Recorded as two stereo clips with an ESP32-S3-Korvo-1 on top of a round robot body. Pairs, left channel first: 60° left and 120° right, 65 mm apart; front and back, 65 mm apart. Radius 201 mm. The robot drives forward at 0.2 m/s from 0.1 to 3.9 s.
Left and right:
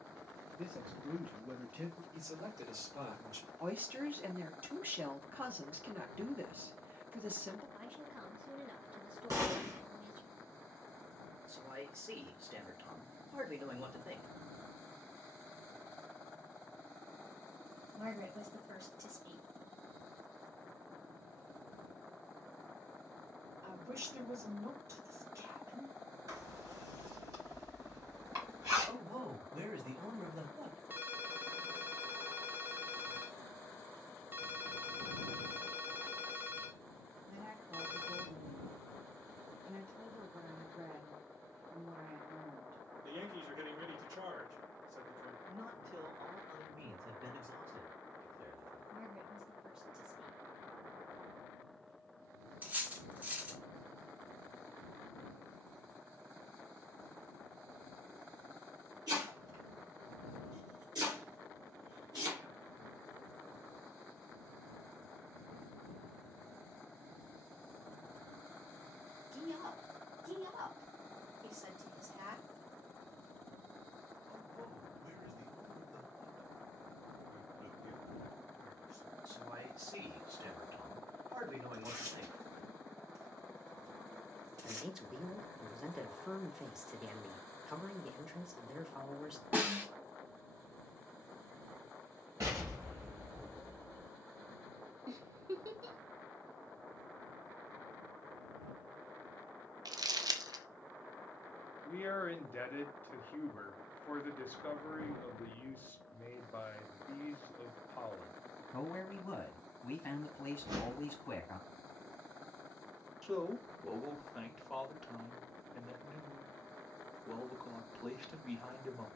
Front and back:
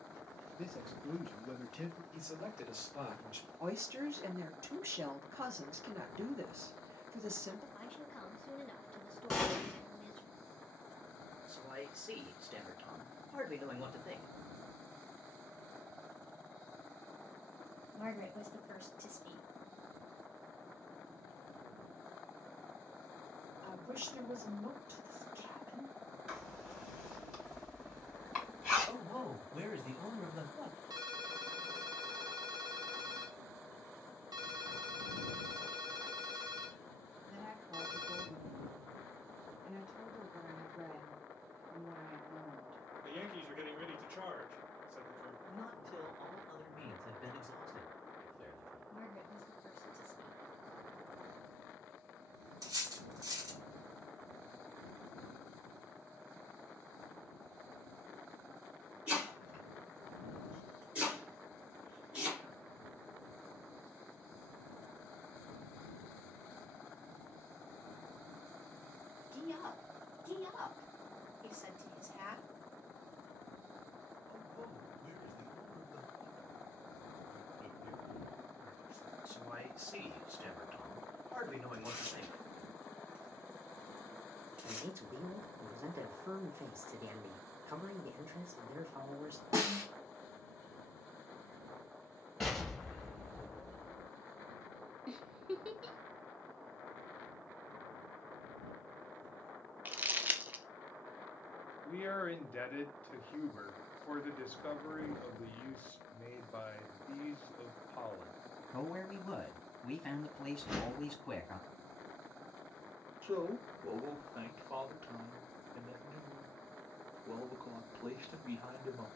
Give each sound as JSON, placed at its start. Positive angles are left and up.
{"t": 0.6, "sound": "a man speaking", "azimuth_deg": -60, "distance_m": 0.9}
{"t": 2.1, "sound": "a man speaking", "azimuth_deg": -100, "distance_m": 2.0}
{"t": 3.6, "sound": "a woman speaking", "azimuth_deg": -170, "distance_m": 1.0}
{"t": 7.8, "sound": "a woman speaking", "azimuth_deg": -65, "distance_m": 1.3}
{"t": 9.3, "sound": "a gunshot", "azimuth_deg": -85, "distance_m": 1.8}
{"t": 11.5, "sound": "a man speaking", "azimuth_deg": -120, "distance_m": 1.6}
{"t": 18.0, "sound": "a woman speaking", "azimuth_deg": -120, "distance_m": 2.5}
{"t": 23.6, "sound": "a woman speaking", "azimuth_deg": -140, "distance_m": 1.8}
{"t": 26.3, "sound": "writing", "azimuth_deg": -95, "distance_m": 3.0}
{"t": 28.9, "sound": "a man speaking", "azimuth_deg": -105, "distance_m": 3.5}
{"t": 30.9, "sound": "a ringtone", "azimuth_deg": 180, "distance_m": 0.6}
{"t": 37.3, "sound": "a woman speaking", "azimuth_deg": -110, "distance_m": 1.1}
{"t": 43.0, "sound": "a man speaking", "azimuth_deg": -110, "distance_m": 3.0}
{"t": 45.5, "sound": "a man speaking", "azimuth_deg": -90, "distance_m": 2.5}
{"t": 48.9, "sound": "a woman speaking", "azimuth_deg": -65, "distance_m": 1.3}
{"t": 52.6, "sound": "cutlery clinking", "azimuth_deg": 175, "distance_m": 1.1}
{"t": 59.1, "sound": "chopping", "azimuth_deg": -105, "distance_m": 2.0}
{"t": 69.3, "sound": "a woman speaking", "azimuth_deg": -115, "distance_m": 2.5}
{"t": 74.3, "sound": "a man speaking", "azimuth_deg": -115, "distance_m": 2.5}
{"t": 79.2, "sound": "a man speaking", "azimuth_deg": -100, "distance_m": 3.0}
{"t": 81.7, "sound": "tearing paper", "azimuth_deg": -110, "distance_m": 3.5}
{"t": 84.6, "sound": "a man speaking", "azimuth_deg": 160, "distance_m": 1.2}
{"t": 89.5, "sound": "a snare drum", "azimuth_deg": 180, "distance_m": 1.7}
{"t": 92.4, "sound": "an explosion", "azimuth_deg": -90, "distance_m": 1.4}
{"t": 95.1, "sound": "a giggle", "azimuth_deg": -105, "distance_m": 0.8}
{"t": 99.8, "sound": "crumpling", "azimuth_deg": -115, "distance_m": 0.5}
{"t": 101.8, "sound": "a man speaking", "azimuth_deg": 35, "distance_m": 0.9}
{"t": 108.7, "sound": "a man speaking", "azimuth_deg": 70, "distance_m": 1.4}
{"t": 110.6, "sound": "a whoosh", "azimuth_deg": -100, "distance_m": 0.8}
{"t": 113.2, "sound": "a man speaking", "azimuth_deg": 155, "distance_m": 1.3}